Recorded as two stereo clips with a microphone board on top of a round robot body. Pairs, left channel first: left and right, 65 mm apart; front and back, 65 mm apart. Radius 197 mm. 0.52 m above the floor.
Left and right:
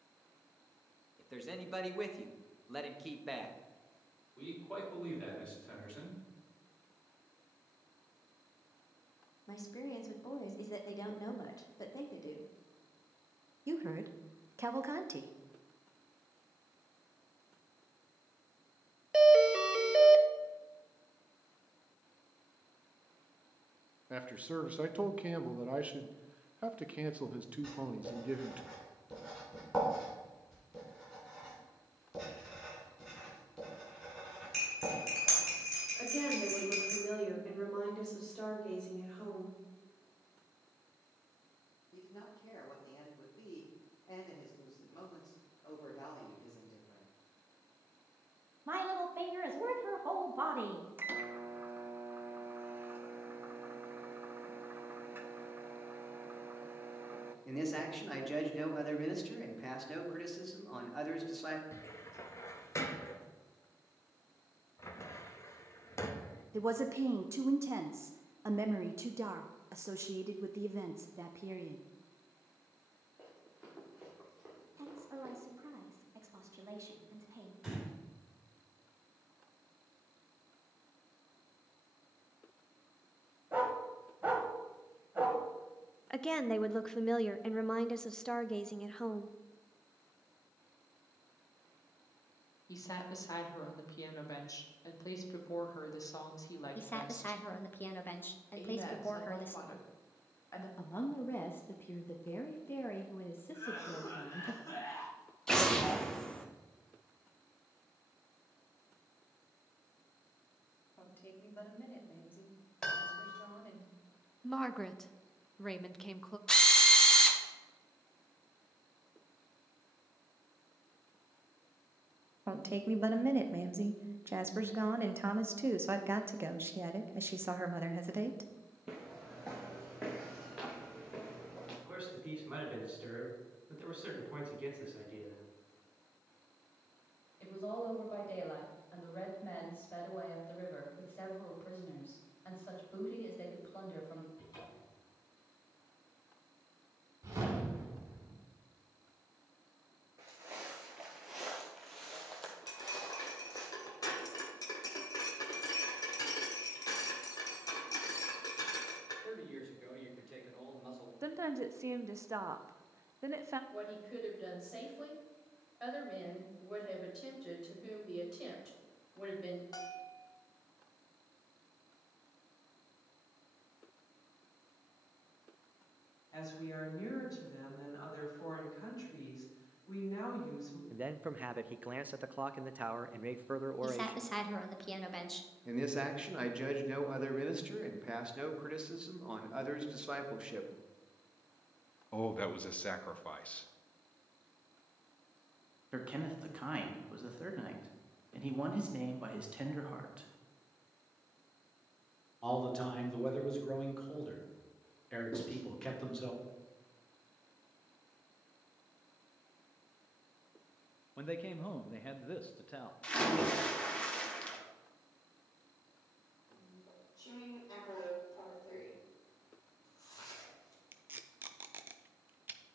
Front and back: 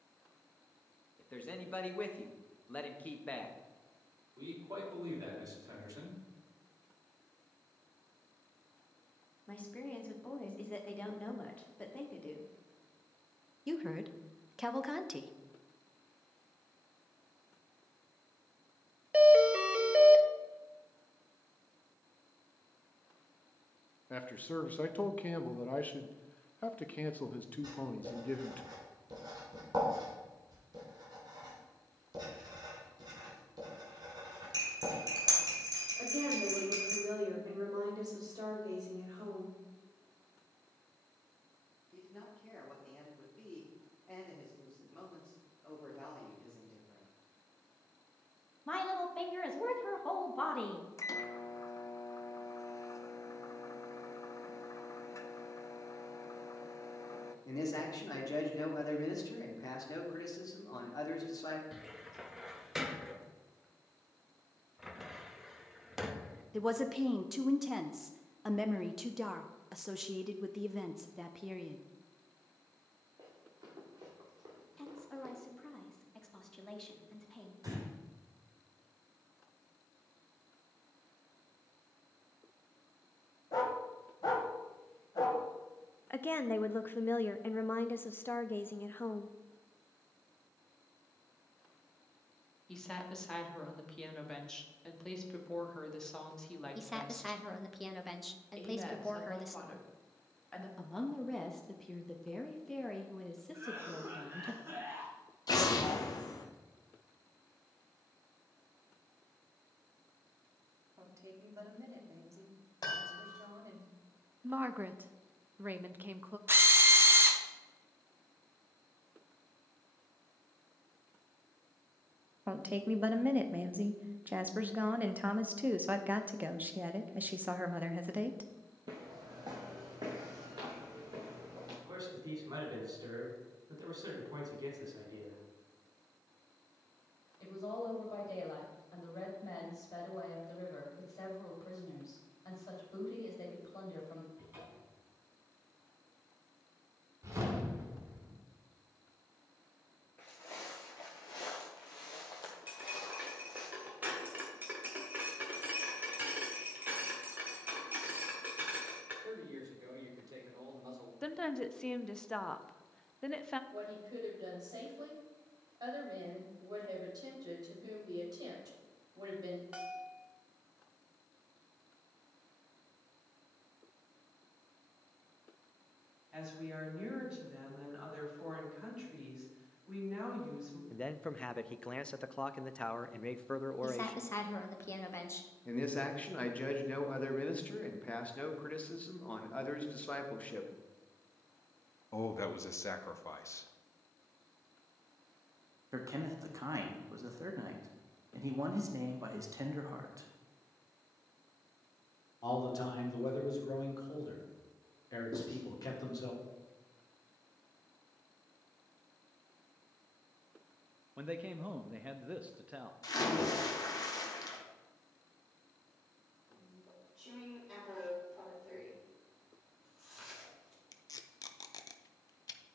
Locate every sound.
1.2 s a man speaking: 5° right, 1.2 m
4.4 s a man speaking: 160° left, 3.5 m
9.5 s a woman speaking: 65° left, 1.4 m
13.7 s a woman speaking: 100° right, 0.9 m
19.1 s a doorbell: 150° right, 1.0 m
24.1 s a man speaking: 40° right, 0.8 m
27.6 s writing: 175° left, 3 m
34.5 s cutlery clinking: 175° left, 3 m
36.0 s a woman speaking: 170° left, 3.5 m
41.9 s a man speaking: 80° left, 1.8 m
48.7 s a woman speaking: 65° right, 1.4 m
51.0 s a microwave: 35° right, 0.8 m
57.5 s a man speaking: straight ahead, 2.0 m
61.7 s a cupboard door: 100° left, 0.9 m
66.5 s a woman speaking: 95° right, 0.7 m
73.2 s running footsteps: 160° left, 3 m; by 75.4 s 160° right, 1.7 m
74.8 s a woman speaking: 80° right, 1.5 m
77.6 s breathing: straight behind, 2.5 m
83.5 s a dog barking: 25° right, 1.3 m
86.1 s a woman speaking: 15° left, 0.7 m
92.7 s a woman speaking: 80° left, 1.4 m
96.8 s a woman speaking: 90° left, 1.0 m
98.6 s a woman speaking: 70° left, 1.7 m
100.8 s a woman speaking: 80° left, 0.9 m
103.5 s a cough: 130° left, 2 m
105.5 s an explosion: 10° left, 1.0 m
111.0 s a woman speaking: 145° left, 1.6 m
112.8 s a chime: 15° left, 2.5 m
114.4 s a woman speaking: 165° left, 0.7 m
116.5 s a drill: 160° left, 1.2 m
122.5 s a woman speaking: 125° right, 0.9 m
128.9 s footsteps: straight behind, 1.0 m; by 131.8 s 165° left, 5 m
131.8 s a man speaking: 170° right, 2.5 m
137.4 s a woman speaking: 30° left, 3 m
144.4 s a cupboard door: 125° left, 4 m
147.2 s a whoosh: 140° right, 1.3 m
150.2 s footsteps: 60° right, 0.6 m; by 153.7 s 10° left, 1.9 m
152.7 s cutlery clinking: 115° left, 1.2 m
159.2 s a man speaking: straight behind, 2.5 m
161.2 s a woman speaking: 75° right, 0.7 m
163.7 s a woman speaking: 175° left, 3 m
169.7 s a bell: 110° left, 0.6 m
176.3 s a woman speaking: 105° left, 3 m
180.9 s a man speaking: 60° right, 0.6 m
183.8 s a woman speaking: 5° left, 1.3 m
185.7 s a man speaking: 35° right, 1.3 m
192.1 s a man speaking: 25° left, 0.8 m
195.9 s a man speaking: 160° right, 1.0 m
202.4 s a man speaking: 10° left, 1.9 m
205.3 s writing: 160° left, 4 m
211.2 s a man speaking: 135° left, 0.7 m
213.0 s a splash: 15° left, 1.3 m
216.5 s chewing: 100° left, 2.5 m
220.9 s tape being pulled: 30° right, 0.5 m